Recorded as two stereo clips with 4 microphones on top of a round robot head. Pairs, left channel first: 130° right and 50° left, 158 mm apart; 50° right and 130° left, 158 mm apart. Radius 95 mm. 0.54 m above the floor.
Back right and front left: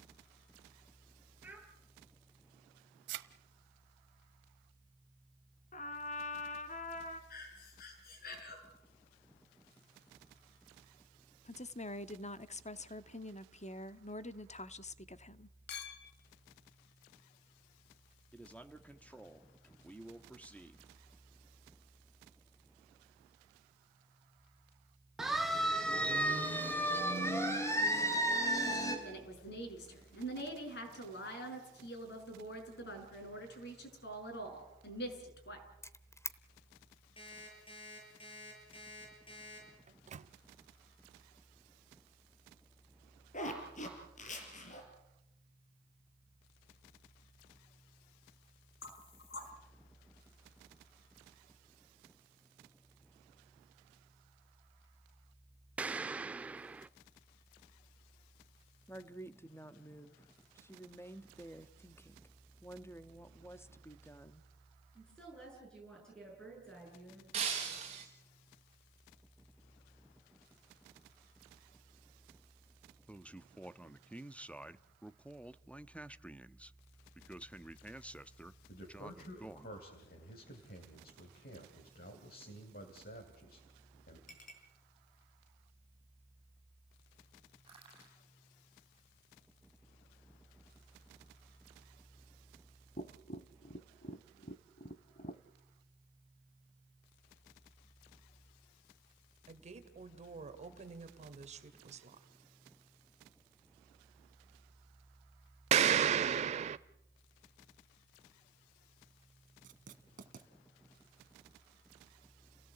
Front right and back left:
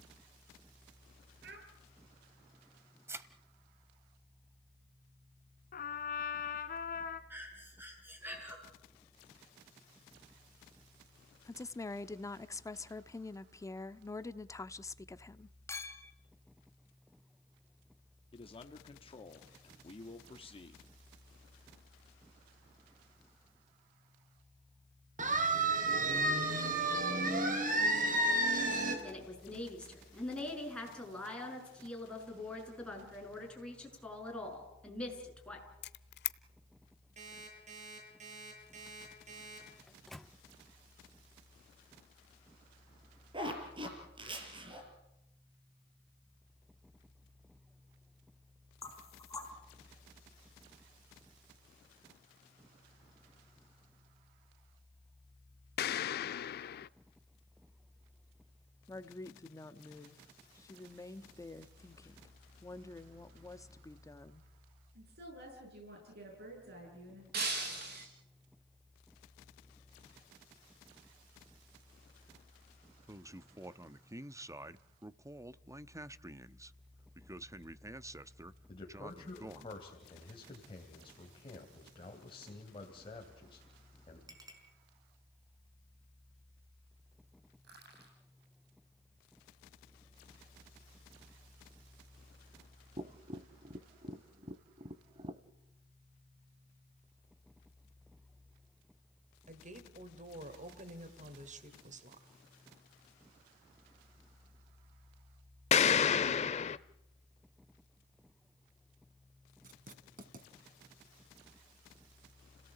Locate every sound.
1.4 s a child speaking: 130° left, 7 m
3.1 s a thud: 55° left, 0.9 m
5.7 s a trumpet: 85° right, 1.5 m
7.3 s breathing: 155° right, 7 m
11.4 s a woman speaking: 115° right, 1.0 m
15.7 s a clink: 125° right, 1.7 m
18.3 s a man speaking: 55° right, 1.3 m
25.2 s a siren: 135° left, 2 m; by 28.9 s 160° left, 5.5 m
29.0 s a woman speaking: 135° right, 6.5 m
35.8 s a camera shutter: 55° right, 0.8 m
37.2 s an alarm clock: 175° left, 9.5 m
39.9 s a microwave: 35° left, 0.7 m
43.3 s a zipper: 170° right, 4.5 m
48.8 s knocking: 120° right, 5 m
55.8 s an explosion: 30° right, 0.5 m
58.9 s a woman speaking: 80° right, 1.2 m
65.0 s a woman speaking: 145° left, 8 m
67.3 s breaking glass: 100° left, 4 m
73.1 s a man speaking: 160° left, 0.7 m
78.7 s a man speaking: 105° right, 3 m
84.3 s a clink: 165° right, 5 m
87.6 s crushing: 110° left, 8 m
93.0 s tapping: 175° right, 0.8 m
99.5 s a woman speaking: 90° left, 2.5 m
105.7 s an explosion: straight ahead, 0.6 m
109.6 s writing: 90° left, 1.7 m